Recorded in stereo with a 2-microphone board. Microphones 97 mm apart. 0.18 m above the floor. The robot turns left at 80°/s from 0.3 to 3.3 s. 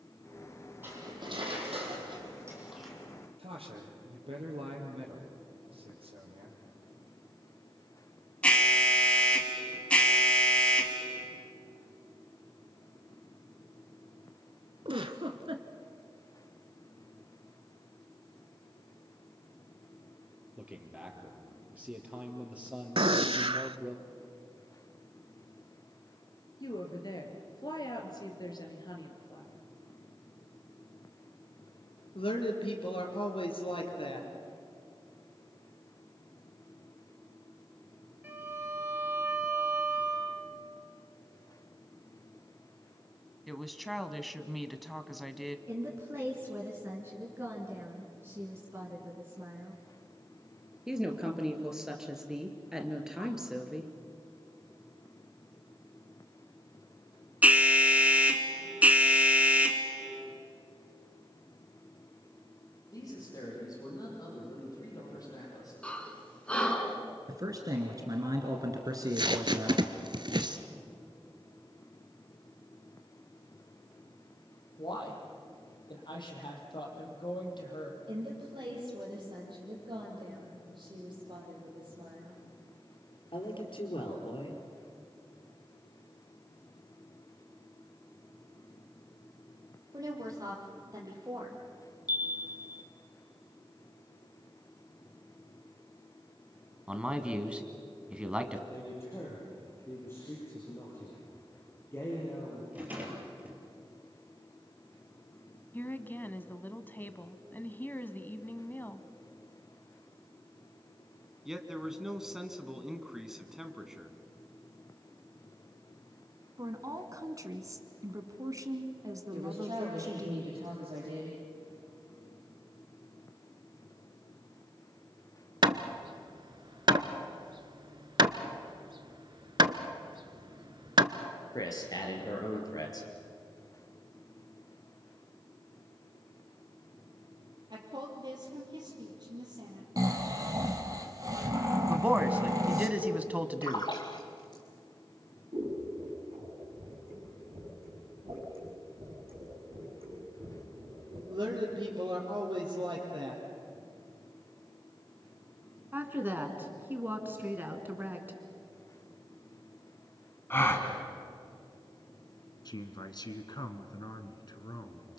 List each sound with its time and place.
0.8 s cutlery clinking: 20° right, 4 m; by 2.9 s 170° left, 4 m
3.4 s a man speaking: 75° right (ahead or behind), 4.5 m
8.4 s an alarm: 10° left (ahead or behind), 2.5 m
14.8 s a giggle: 65° right (ahead or behind), 1.4 m
20.6 s a man speaking: 15° right (ahead or behind), 3.5 m
23.0 s a gunshot: 65° right (ahead or behind), 0.5 m
26.6 s a woman speaking: 45° left (ahead or behind), 3 m
32.1 s a man speaking: 65° left (ahead or behind), 3.5 m
38.2 s a violin: 20° right (ahead or behind), 4 m
43.5 s a woman speaking: centre (ahead or behind), 1.1 m
45.7 s a woman speaking: 25° right (ahead or behind), 2.5 m
50.9 s a woman speaking: 5° right (ahead or behind), 3 m
57.4 s an alarm: 15° right (ahead or behind), 1.4 m
62.9 s a man speaking: 40° left (ahead or behind), 8 m
65.8 s breathing: 10° left (ahead or behind), 2.5 m
67.3 s a man speaking: 35° right (ahead or behind), 2 m
68.9 s tape being pulled: 50° right (ahead or behind), 1.3 m
74.8 s a man speaking: 50° left (ahead or behind), 5.5 m
78.1 s a woman speaking: 50° right (ahead or behind), 7 m
83.3 s a man speaking: 60° left (ahead or behind), 4.5 m
89.9 s a woman speaking: 35° right (ahead or behind), 5 m
92.1 s a chime: 45° left (ahead or behind), 2.5 m
96.9 s a man speaking: 10° right (ahead or behind), 1.6 m
98.7 s a man speaking: 25° left (ahead or behind), 5.5 m
102.7 s a rattle: 15° right (ahead or behind), 4.5 m
105.7 s a woman speaking: 20° left (ahead or behind), 1.0 m
111.5 s a man speaking: 5° right (ahead or behind), 1.7 m
116.6 s a woman speaking: 35° right (ahead or behind), 1.7 m
119.3 s a woman speaking: 70° right (ahead or behind), 6.5 m
125.6 s hammering: 50° right (ahead or behind), 0.8 m
131.5 s a man speaking: 40° left (ahead or behind), 4 m
137.7 s a woman speaking: 45° right (ahead or behind), 4 m
140.0 s snoring: 35° right (ahead or behind), 2.0 m
141.9 s a man speaking: 15° right (ahead or behind), 1.2 m
143.6 s a splash: 50° left (ahead or behind), 3 m
145.5 s scissors: 70° right (ahead or behind), 7.5 m
151.3 s a man speaking: 50° right (ahead or behind), 4 m
155.9 s a woman speaking: 20° right (ahead or behind), 2.5 m
160.5 s a gasp: 25° left (ahead or behind), 2 m
162.7 s a man speaking: 45° left (ahead or behind), 1.6 m